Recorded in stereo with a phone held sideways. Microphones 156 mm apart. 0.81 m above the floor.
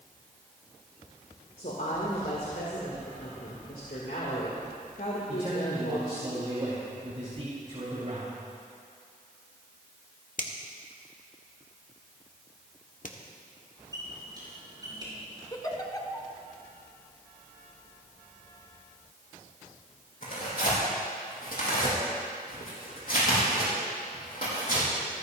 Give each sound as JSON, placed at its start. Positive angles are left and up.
{"t": 1.6, "sound": "a woman speaking", "side_deg": 80, "distance_m": 2.5}
{"t": 5.3, "sound": "a man speaking", "side_deg": -40, "distance_m": 4.0}
{"t": 10.4, "sound": "a finger snap", "side_deg": 65, "distance_m": 1.4}
{"t": 13.9, "sound": "a squeak", "side_deg": -30, "distance_m": 6.5}
{"t": 15.5, "sound": "a giggle", "side_deg": 25, "distance_m": 1.3}
{"t": 20.2, "sound": "tearing paper", "side_deg": 75, "distance_m": 6.0}